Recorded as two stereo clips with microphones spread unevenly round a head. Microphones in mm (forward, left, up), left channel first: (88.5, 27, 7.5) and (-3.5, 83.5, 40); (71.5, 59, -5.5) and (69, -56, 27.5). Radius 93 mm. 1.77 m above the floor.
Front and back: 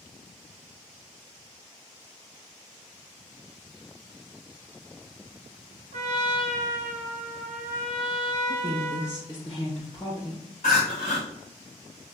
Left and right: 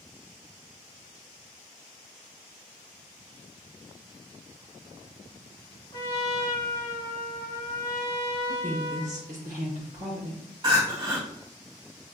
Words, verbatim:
This is the hand of Providence.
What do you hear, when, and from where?
5.9 s a trumpet: 160° left, 0.6 m
8.5 s a woman speaking: 110° right, 1.4 m
10.6 s crying: 80° right, 1.5 m